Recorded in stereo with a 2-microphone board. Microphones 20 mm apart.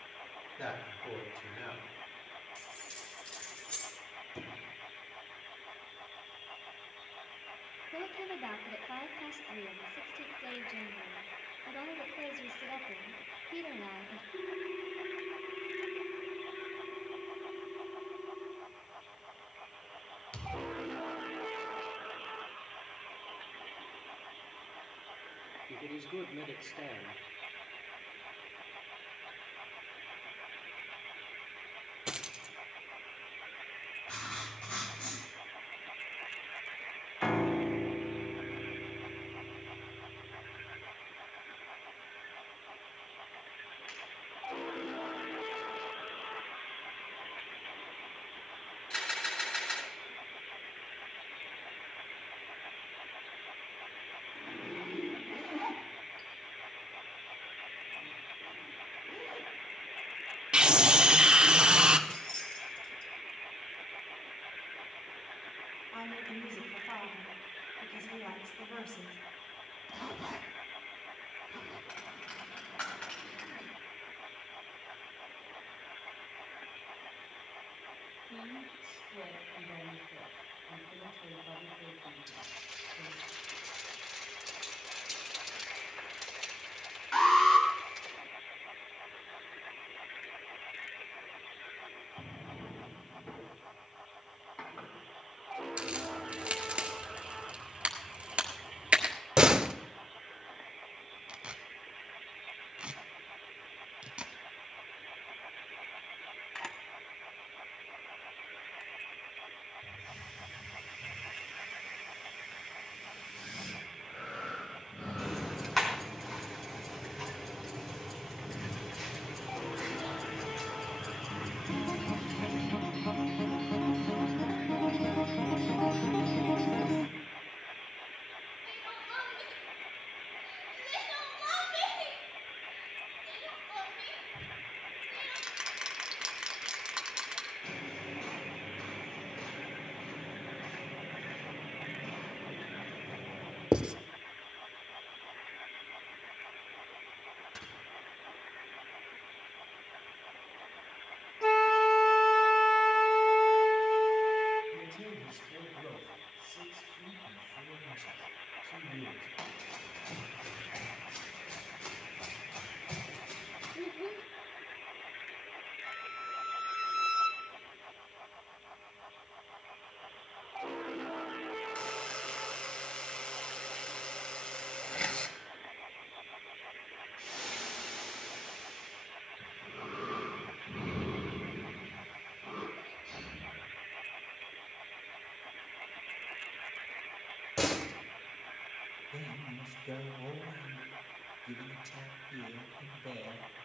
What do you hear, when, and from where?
0.6 s a man speaking: 75° left (ahead or behind), 4.5 m
2.5 s keys jangling: 60° left (ahead or behind), 5.5 m
4.3 s a squeak: 10° left (ahead or behind), 1.0 m
7.9 s a woman speaking: 10° left (ahead or behind), 1.2 m
14.3 s a ringtone: 80° left, 3.5 m
20.3 s a thud: 55° left (ahead or behind), 0.7 m
25.7 s a man speaking: 35° left (ahead or behind), 1.2 m
32.1 s a dropped coin: 30° right (ahead or behind), 1.0 m
34.1 s writing: 65° left (ahead or behind), 8.5 m
37.2 s a piano: 25° left (ahead or behind), 0.5 m
43.9 s a finger snap: 75° left (ahead or behind), 7 m
48.9 s a camera shutter: 55° left (ahead or behind), 9.5 m
54.4 s a zipper: 45° left (ahead or behind), 2 m
60.5 s a scream: 50° right (ahead or behind), 1.0 m
62.1 s keys jangling: 60° left (ahead or behind), 3.5 m
65.9 s a woman speaking: 40° left (ahead or behind), 3.5 m
69.9 s a zipper: 5° left (ahead or behind), 2.0 m
71.9 s a dropped coin: 75° left (ahead or behind), 3 m
78.3 s a woman speaking: 60° right (ahead or behind), 2 m
82.3 s frying: centre (ahead or behind), 5 m
87.1 s an alarm: 30° left (ahead or behind), 3.5 m
92.2 s a drawer: 40° left (ahead or behind), 3 m
95.8 s a crack: 80° right, 1.7 m
99.4 s a door slam: 40° right (ahead or behind), 0.8 m
101.3 s tearing paper: 65° right (ahead or behind), 0.7 m
106.5 s a camera shutter: 25° left (ahead or behind), 1.1 m
109.8 s a hiss: 70° left (ahead or behind), 8.5 m
113.8 s breathing: 75° left (ahead or behind), 8.5 m
115.2 s ticking: 10° left (ahead or behind), 5 m
121.7 s a guitar: 40° left (ahead or behind), 1.1 m
128.7 s crying: 40° left (ahead or behind), 4 m
134.3 s ticking: 45° right (ahead or behind), 1.4 m
137.6 s footsteps: 45° left (ahead or behind), 10 m; by 143.6 s 50° left (ahead or behind), 12.5 m
143.7 s writing: 45° right (ahead or behind), 0.6 m
147.6 s snoring: 20° left (ahead or behind), 3.5 m
151.4 s a flute: 20° left (ahead or behind), 0.8 m
154.7 s a man speaking: 70° left (ahead or behind), 6 m
159.4 s running footsteps: 60° left (ahead or behind), 5.5 m; by 163.7 s 75° left (ahead or behind), 8 m
163.8 s a child speaking: 35° right (ahead or behind), 0.7 m
165.8 s a violin: 10° right (ahead or behind), 2.5 m
171.8 s a buzzer: 65° left (ahead or behind), 0.9 m
177.2 s frying: 65° left (ahead or behind), 6 m
179.4 s breathing: 75° left (ahead or behind), 8.5 m
182.8 s a sneeze: 50° left (ahead or behind), 8 m
187.6 s a door slam: 5° left (ahead or behind), 1.2 m
189.1 s a man speaking: 5° right (ahead or behind), 4.5 m